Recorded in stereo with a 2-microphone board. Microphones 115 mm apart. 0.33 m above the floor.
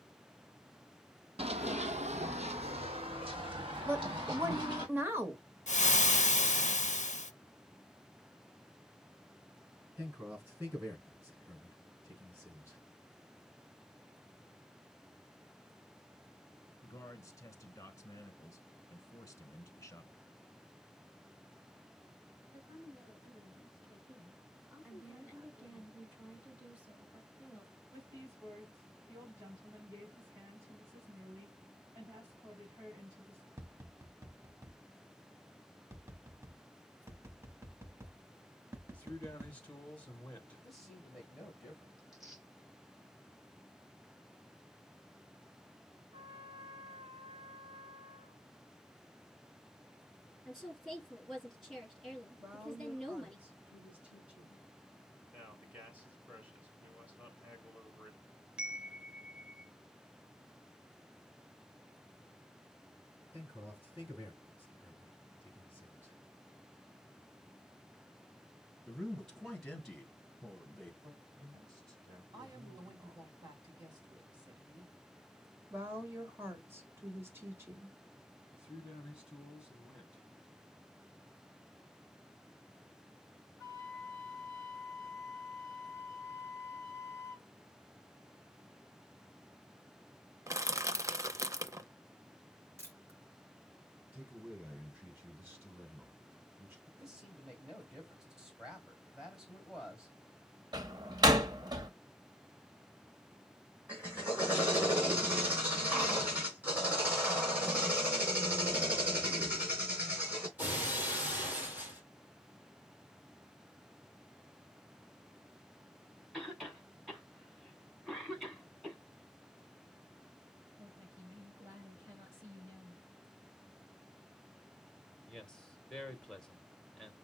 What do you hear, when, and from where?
1.4 s running footsteps: 55° right (ahead or behind), 0.8 m; by 4.9 s 35° right (ahead or behind), 2.5 m
3.9 s a woman speaking: 20° right (ahead or behind), 0.9 m
5.7 s frying: 85° left, 0.5 m
10.0 s a man speaking: 20° right (ahead or behind), 4 m
16.8 s a man speaking: 25° left (ahead or behind), 1.2 m
22.5 s a woman speaking: 25° right (ahead or behind), 3 m
24.8 s a woman speaking: 10° right (ahead or behind), 2.5 m
27.9 s a woman speaking: 20° right (ahead or behind), 3 m
33.6 s tapping: 25° right (ahead or behind), 0.7 m
38.9 s a man speaking: 10° left (ahead or behind), 1.1 m
40.5 s a man speaking: centre (ahead or behind), 1.9 m
42.0 s tearing paper: 5° right (ahead or behind), 1.8 m
46.1 s a trumpet: 50° right (ahead or behind), 1.2 m
50.5 s a woman speaking: centre (ahead or behind), 3.5 m
52.4 s a woman speaking: 15° right (ahead or behind), 1.7 m
55.3 s a man speaking: 15° right (ahead or behind), 1.5 m
58.6 s a chime: 10° right (ahead or behind), 0.5 m
63.3 s a man speaking: 15° right (ahead or behind), 4.5 m
68.9 s a man speaking: centre (ahead or behind), 2.5 m
71.0 s a man speaking: 30° right (ahead or behind), 2 m
72.3 s a woman speaking: 35° right (ahead or behind), 1.7 m
75.7 s a woman speaking: 20° right (ahead or behind), 1.3 m
78.5 s a man speaking: 10° right (ahead or behind), 3 m
83.6 s a flute: 10° right (ahead or behind), 2.5 m
90.5 s crushing: 25° right (ahead or behind), 0.5 m
92.8 s a camera shutter: 20° right (ahead or behind), 4.5 m
94.1 s a man speaking: 20° right (ahead or behind), 2.5 m
96.9 s a man speaking: 5° right (ahead or behind), 2 m
100.7 s a door slam: 35° right (ahead or behind), 0.8 m
103.9 s a drill: 15° right (ahead or behind), 3 m
110.6 s breaking glass: 15° right (ahead or behind), 1.6 m
116.3 s a cough: 5° right (ahead or behind), 2.5 m
120.8 s a woman speaking: 20° right (ahead or behind), 4 m
125.3 s a man speaking: 5° left (ahead or behind), 1.0 m